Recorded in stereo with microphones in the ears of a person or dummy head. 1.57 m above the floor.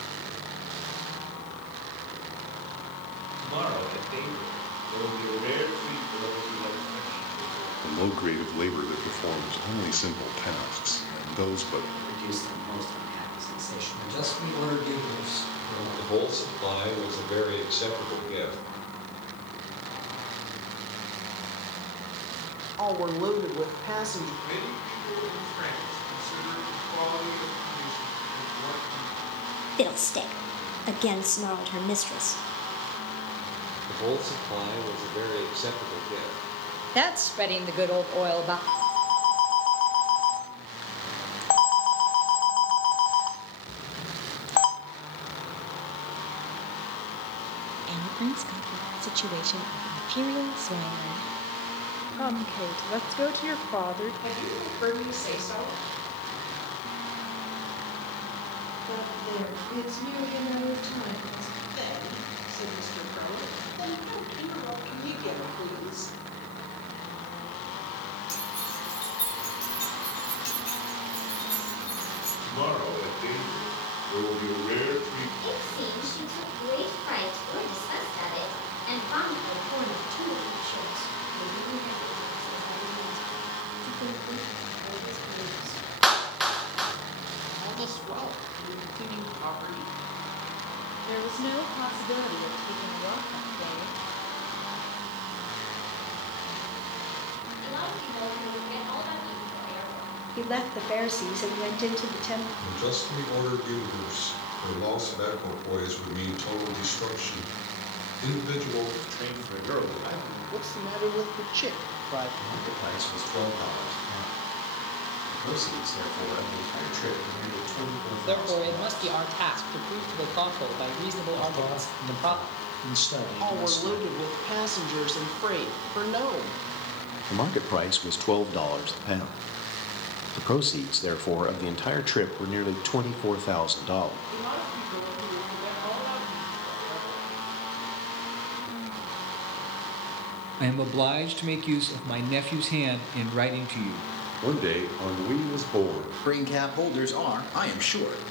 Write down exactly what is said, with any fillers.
Tomorrow, I think, there will be a rare treat for those who love fiction. The low grade of labor that performs only simple tasks, and those but produce the most unhappy sensation. Just reordered universe. The whole supply was a very acceptable gift. All were loaded with passengers. Many people in France consider the quality of condition Fiddlestick, again snarled her mistress. The whole supply was a very acceptable gift. That's spreading the good old oil about. Anne Prince got the situation of imperial swine. Come, Kate, let's go to your father. Have you heard me say so? But there, it's nearly another time. Then, said Mister Crow, then don't interrupt me again, please. Tomorrow at daybreak, there will be a rare treat. It seems you took great fright or disgust at it, and found the horn of two of the ships. Almost well, including property. There was no possibility of taking a walk that day. A lot of people will get all that info. He left the Pharisees and went into the temple. In a justly ordered universe, where loss of equipoise would mean total destruction, individual trained for heroism. What's the matter with the chick? The price was twelve dollars. The proceeds, therefore, of the entire trip were twenty-four thousand dollars. Therefore, it must be our task to prove to the thoughtful by reasonable arguments the profit. Instead, all were loaded with passengers and freight for Nome. The market price was twelve dollars a pound. The proceeds, therefore, of the entire trip were nearly twenty-four thousand dollars. I am obliged to make use of my nephew's hand in writing to you. One day, Ennui was bored. Brain cap holders are, I am sure,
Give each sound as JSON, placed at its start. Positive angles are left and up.
{"t": 3.4, "sound": "a man speaking", "side_deg": -55, "distance_m": 3.0}
{"t": 7.8, "sound": "a man speaking", "side_deg": 40, "distance_m": 0.8}
{"t": 11.9, "sound": "a man speaking", "side_deg": -60, "distance_m": 3.5}
{"t": 13.9, "sound": "a man speaking", "side_deg": 85, "distance_m": 4.5}
{"t": 16.0, "sound": "a man speaking", "side_deg": 35, "distance_m": 3.5}
{"t": 22.8, "sound": "a woman speaking", "side_deg": -20, "distance_m": 1.1}
{"t": 24.4, "sound": "a man speaking", "side_deg": 75, "distance_m": 5.0}
{"t": 29.8, "sound": "a woman speaking", "side_deg": 40, "distance_m": 0.8}
{"t": 33.9, "sound": "a man speaking", "side_deg": -30, "distance_m": 1.1}
{"t": 37.0, "sound": "a woman speaking", "side_deg": -5, "distance_m": 0.8}
{"t": 38.7, "sound": "a phone ringing", "side_deg": 40, "distance_m": 0.5}
{"t": 43.7, "sound": "a splash", "side_deg": 35, "distance_m": 0.5}
{"t": 47.9, "sound": "a woman speaking", "side_deg": -30, "distance_m": 0.6}
{"t": 52.2, "sound": "a woman speaking", "side_deg": 15, "distance_m": 0.6}
{"t": 54.2, "sound": "a woman speaking", "side_deg": 85, "distance_m": 4.5}
{"t": 58.9, "sound": "a woman speaking", "side_deg": 60, "distance_m": 4.0}
{"t": 61.6, "sound": "a woman speaking", "side_deg": 75, "distance_m": 4.0}
{"t": 68.3, "sound": "keys jangling", "side_deg": 50, "distance_m": 4.5}
{"t": 72.4, "sound": "a man speaking", "side_deg": 65, "distance_m": 5.5}
{"t": 75.4, "sound": "a woman speaking", "side_deg": 80, "distance_m": 2.5}
{"t": 79.4, "sound": "a woman speaking", "side_deg": -85, "distance_m": 3.0}
{"t": 86.0, "sound": "a clap", "side_deg": 0, "distance_m": 1.1}
{"t": 87.6, "sound": "a woman speaking", "side_deg": -35, "distance_m": 1.7}
{"t": 91.1, "sound": "a woman speaking", "side_deg": 55, "distance_m": 0.7}
{"t": 97.6, "sound": "a woman speaking", "side_deg": 55, "distance_m": 6.0}
{"t": 100.4, "sound": "a woman speaking", "side_deg": 10, "distance_m": 1.3}
{"t": 102.6, "sound": "a man speaking", "side_deg": 80, "distance_m": 5.5}
{"t": 109.0, "sound": "a man speaking", "side_deg": -75, "distance_m": 1.8}
{"t": 110.5, "sound": "a man speaking", "side_deg": -15, "distance_m": 1.0}
{"t": 112.4, "sound": "a man speaking", "side_deg": 85, "distance_m": 4.0}
{"t": 118.3, "sound": "a man speaking", "side_deg": -35, "distance_m": 1.1}
{"t": 121.4, "sound": "a man speaking", "side_deg": 65, "distance_m": 1.6}
{"t": 123.4, "sound": "a woman speaking", "side_deg": -25, "distance_m": 1.1}
{"t": 127.3, "sound": "a man speaking", "side_deg": 30, "distance_m": 0.6}
{"t": 134.3, "sound": "a woman speaking", "side_deg": -85, "distance_m": 1.9}
{"t": 140.6, "sound": "a man speaking", "side_deg": -35, "distance_m": 0.6}
{"t": 144.4, "sound": "a man speaking", "side_deg": -15, "distance_m": 1.2}
{"t": 146.2, "sound": "a man speaking", "side_deg": 65, "distance_m": 1.0}